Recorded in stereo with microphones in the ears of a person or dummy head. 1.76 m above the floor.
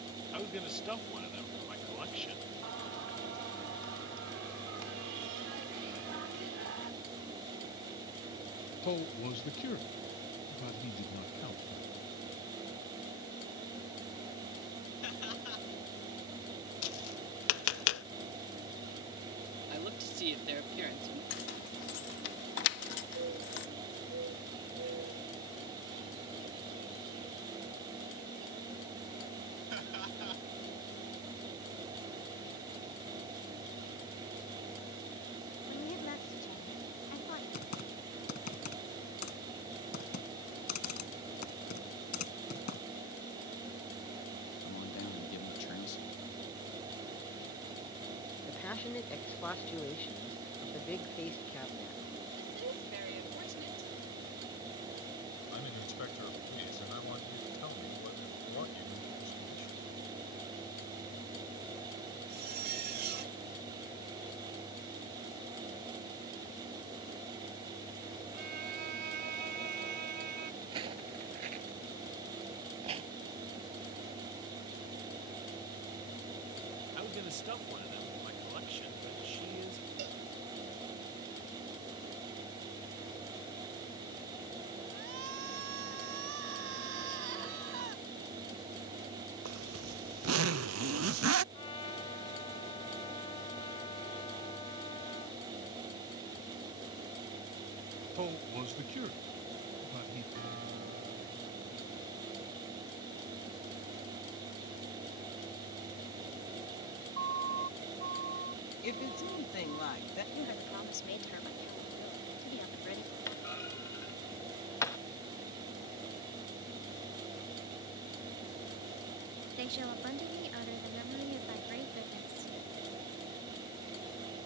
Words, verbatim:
I was gonna stuff one of them for my collection. Poe was the cure, but he did not count. I look to see if their appearance. Passionate expostulations of the big-faced cabman. It is very unfortunate. I'm an inspector of police, and I want you to tell me what has brought you into this condition. I was going to stuff one of them in my collection, but she is... Poe was the cure, but he... If it's anything like that... You heard the promise made to her by Captain Hill to be up and ready for work. They shall abundantly utter the memory of thy great goodness.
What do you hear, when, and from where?
0.3 s a man speaking: 5° right (ahead or behind)
2.6 s singing: 75° right (ahead or behind)
8.8 s a man speaking: 50° left (ahead or behind)
15.0 s laughter: 85° left
16.8 s tapping: 80° left
19.7 s a man speaking: 50° right (ahead or behind)
21.3 s keys jangling: 60° left (ahead or behind)
23.1 s a bird: 65° right (ahead or behind)
29.7 s laughter: 75° right (ahead or behind)
35.7 s a woman speaking: 45° left (ahead or behind)
37.5 s typing on a keyboard: 50° left (ahead or behind)
44.6 s a man speaking: 70° left (ahead or behind)
48.5 s a man speaking: 10° left (ahead or behind)
52.4 s a woman speaking: 65° right (ahead or behind)
55.5 s a man speaking: 75° left (ahead or behind)
62.3 s a zipper: 55° right (ahead or behind)
68.3 s a violin: 55° right (ahead or behind)
70.6 s footsteps: 25° right (ahead or behind); by 73.1 s 30° right (ahead or behind)
77.0 s a man speaking: 35° right (ahead or behind)
80.0 s a cowbell: 55° right (ahead or behind)
84.9 s a shout: 75° right (ahead or behind)
89.5 s a zipper: 90° right
91.5 s a trumpet: 30° left (ahead or behind)
98.2 s a man speaking: 40° right (ahead or behind)
100.3 s a guitar: 50° right (ahead or behind)
107.2 s a siren: 70° right (ahead or behind); by 109.8 s 45° right (ahead or behind)
108.8 s a woman speaking: 55° left (ahead or behind)
110.3 s a woman speaking: 75° left (ahead or behind)
113.3 s a clunk: 15° left (ahead or behind)
119.6 s a woman speaking: 45° right (ahead or behind)